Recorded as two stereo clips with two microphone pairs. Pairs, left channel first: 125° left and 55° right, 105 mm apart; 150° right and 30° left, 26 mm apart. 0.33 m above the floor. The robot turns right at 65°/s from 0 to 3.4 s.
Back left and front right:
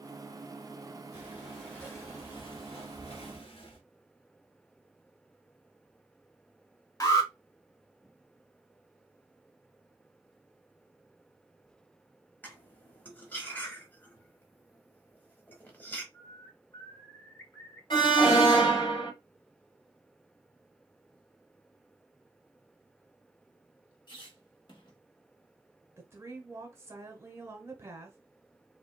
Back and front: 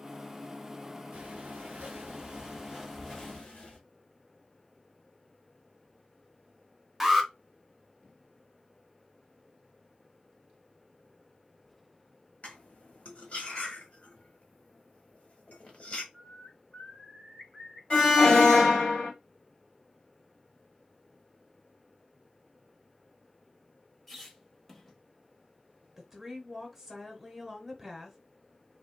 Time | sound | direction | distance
1.1 | breathing | 5° left | 2.0 m
7.0 | an alarm | 105° left | 0.7 m
12.4 | cutlery clinking | 170° right | 1.1 m
16.1 | a bird | 170° left | 2.5 m
17.9 | an alarm | 160° left | 2.5 m
24.1 | a squeak | 130° left | 0.8 m
26.0 | a woman speaking | 40° right | 1.1 m